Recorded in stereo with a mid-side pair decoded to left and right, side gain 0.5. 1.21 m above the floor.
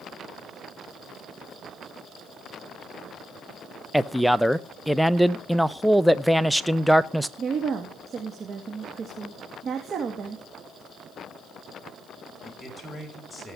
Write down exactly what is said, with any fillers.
At the other, it ended in a hole that vanished in darkness. Very well, said Mister Bethany crisply. That's settled then. Reiterate and say.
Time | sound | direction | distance
3.9 | a man speaking | straight ahead | 0.8 m
7.4 | a woman speaking | 50° right | 2.5 m
12.4 | a man speaking | 10° left | 5.5 m